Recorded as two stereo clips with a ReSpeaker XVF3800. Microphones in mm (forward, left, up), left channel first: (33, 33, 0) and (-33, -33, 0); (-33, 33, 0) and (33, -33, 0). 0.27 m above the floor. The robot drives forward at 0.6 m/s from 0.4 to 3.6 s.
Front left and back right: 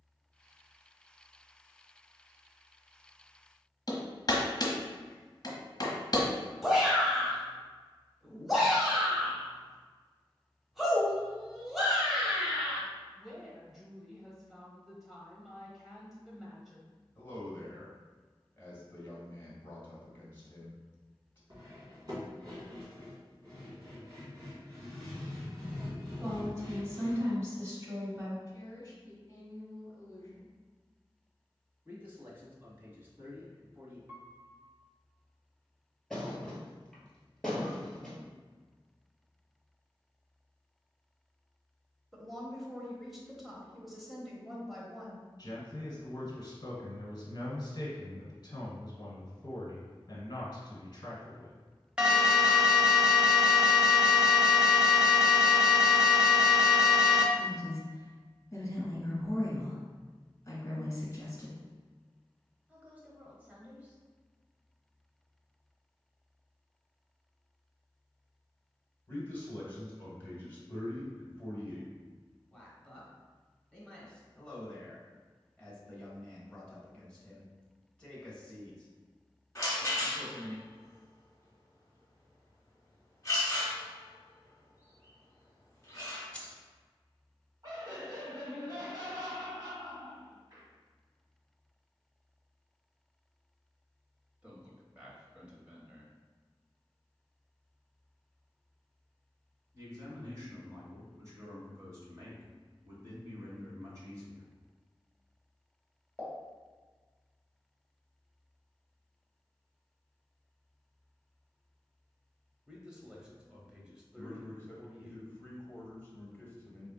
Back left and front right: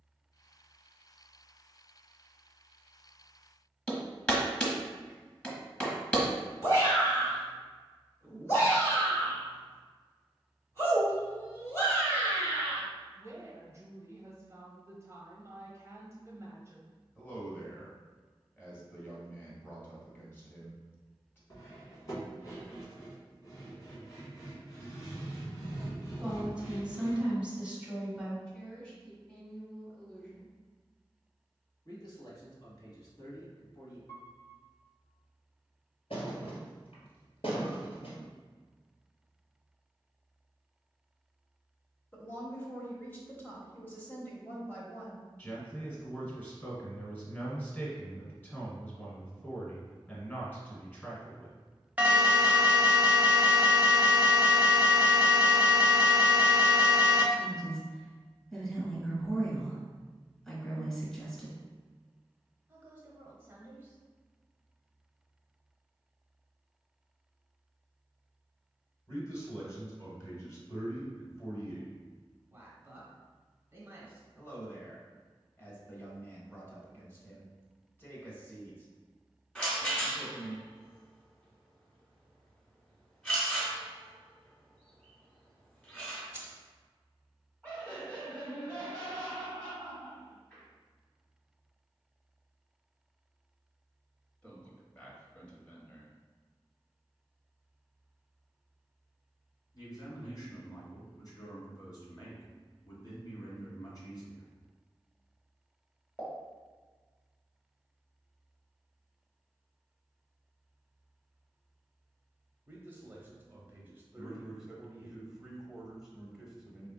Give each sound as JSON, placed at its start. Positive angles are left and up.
{"t": 3.9, "sound": "hammering", "azimuth_deg": 65, "distance_m": 1.1}
{"t": 6.6, "sound": "a shout", "azimuth_deg": 140, "distance_m": 1.7}
{"t": 13.2, "sound": "a woman speaking", "azimuth_deg": -55, "distance_m": 1.1}
{"t": 17.1, "sound": "a man speaking", "azimuth_deg": 90, "distance_m": 1.5}
{"t": 21.5, "sound": "cutlery clinking", "azimuth_deg": 180, "distance_m": 1.6}
{"t": 26.2, "sound": "a woman speaking", "azimuth_deg": -115, "distance_m": 1.4}
{"t": 28.5, "sound": "a woman speaking", "azimuth_deg": 65, "distance_m": 1.6}
{"t": 31.9, "sound": "a man speaking", "azimuth_deg": 165, "distance_m": 1.4}
{"t": 34.1, "sound": "a piano", "azimuth_deg": 165, "distance_m": 0.6}
{"t": 36.1, "sound": "a thud", "azimuth_deg": 130, "distance_m": 1.5}
{"t": 42.1, "sound": "a woman speaking", "azimuth_deg": 135, "distance_m": 1.0}
{"t": 45.4, "sound": "a man speaking", "azimuth_deg": 70, "distance_m": 1.5}
{"t": 52.0, "sound": "an alarm", "azimuth_deg": -80, "distance_m": 0.6}
{"t": 57.4, "sound": "a woman speaking", "azimuth_deg": 55, "distance_m": 1.4}
{"t": 62.7, "sound": "a woman speaking", "azimuth_deg": -80, "distance_m": 1.2}
{"t": 69.1, "sound": "a man speaking", "azimuth_deg": 100, "distance_m": 1.7}
{"t": 72.5, "sound": "a man speaking", "azimuth_deg": -20, "distance_m": 1.2}
{"t": 74.4, "sound": "a man speaking", "azimuth_deg": 110, "distance_m": 1.2}
{"t": 79.5, "sound": "a rattle", "azimuth_deg": 65, "distance_m": 1.8}
{"t": 86.3, "sound": "keys jangling", "azimuth_deg": -15, "distance_m": 0.6}
{"t": 87.6, "sound": "laughter", "azimuth_deg": -155, "distance_m": 1.8}
{"t": 94.4, "sound": "a man speaking", "azimuth_deg": 180, "distance_m": 0.9}
{"t": 99.7, "sound": "a man speaking", "azimuth_deg": 175, "distance_m": 2.0}
{"t": 106.2, "sound": "a pop", "azimuth_deg": 90, "distance_m": 1.2}
{"t": 112.7, "sound": "a man speaking", "azimuth_deg": -70, "distance_m": 0.9}
{"t": 114.2, "sound": "a man speaking", "azimuth_deg": 30, "distance_m": 0.9}